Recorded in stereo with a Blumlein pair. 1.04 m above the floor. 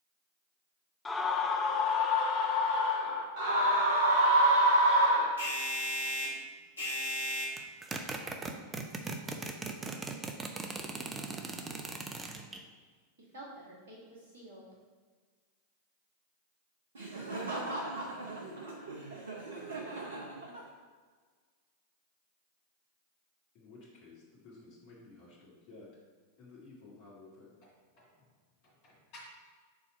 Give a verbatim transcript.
He felt that her fate was sealed. In which case the business might be hushed up yet, and the evil out with it.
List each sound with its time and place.
1.1 s a scream: 15° left, 0.6 m; by 3.3 s 45° left, 1.6 m
3.4 s a scream: 40° right, 1.2 m
5.4 s an alarm: 65° left, 1.7 m
7.6 s a zipper: 15° right, 0.6 m
13.2 s a woman speaking: 60° right, 2.5 m
16.9 s laughter: 65° right, 0.6 m
23.6 s a man speaking: 40° left, 2 m
27.6 s a squeak: 40° left, 2.5 m